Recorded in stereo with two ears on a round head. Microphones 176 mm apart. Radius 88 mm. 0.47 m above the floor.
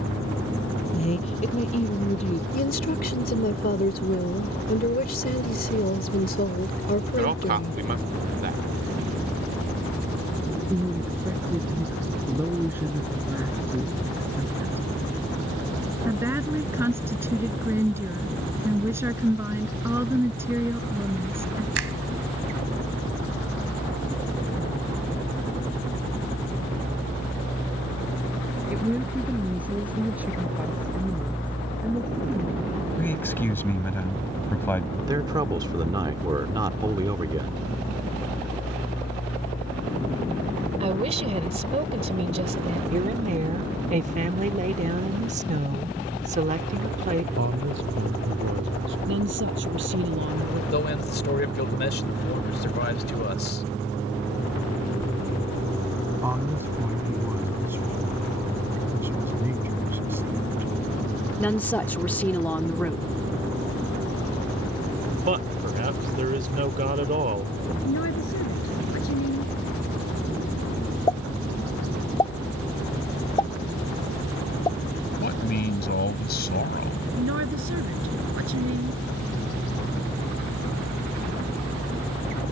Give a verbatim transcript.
Nay, it may even read, the instructions in my father's will, under which Sandy's seal has been sold, are peremptory. Però we must do that. The expected explosion of the last week of September. A badly constituted grandeur in which are combined all the material elements. It will be the measure and the chicken pox and the month and the time. Pray excuse me, madame, replied. Their troubles for the night were not wholly over yet. I wish you hadn't spoken to me just then. Here and there, a family lay down in the snow, selecting a plate. Ominous and embroidered. None such were seen along the road. Though ends the story of Gilgamesh and the foreigners survives to us. On the twenty-one which was nature's secret. None such were seen along the road. But perhaps there is no God at all. Nor the servant. What you mean? What means all the sorrow? Nor the servant. What you mean?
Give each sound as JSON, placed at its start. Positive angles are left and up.
{"t": 0.9, "sound": "a woman speaking", "side_deg": 35}
{"t": 2.5, "sound": "a woman speaking", "side_deg": 45}
{"t": 7.2, "sound": "a man speaking", "side_deg": -45}
{"t": 10.7, "sound": "a woman speaking", "side_deg": -10}
{"t": 16.1, "sound": "a woman speaking", "side_deg": -15}
{"t": 21.8, "sound": "a finger snap", "side_deg": -75}
{"t": 28.7, "sound": "a woman speaking", "side_deg": -10}
{"t": 33.0, "sound": "a man speaking", "side_deg": 10}
{"t": 35.0, "sound": "a man speaking", "side_deg": -20}
{"t": 40.8, "sound": "a woman speaking", "side_deg": -35}
{"t": 42.9, "sound": "a woman speaking", "side_deg": -35}
{"t": 47.4, "sound": "a man speaking", "side_deg": -65}
{"t": 49.1, "sound": "a woman speaking", "side_deg": -65}
{"t": 50.7, "sound": "a man speaking", "side_deg": 55}
{"t": 56.2, "sound": "a man speaking", "side_deg": -10}
{"t": 61.4, "sound": "a woman speaking", "side_deg": 10}
{"t": 65.2, "sound": "a man speaking", "side_deg": -40}
{"t": 67.8, "sound": "a woman speaking", "side_deg": 80}
{"t": 71.1, "sound": "a pop", "side_deg": 20}
{"t": 75.2, "sound": "a man speaking", "side_deg": 55}
{"t": 77.2, "sound": "a woman speaking", "side_deg": -80}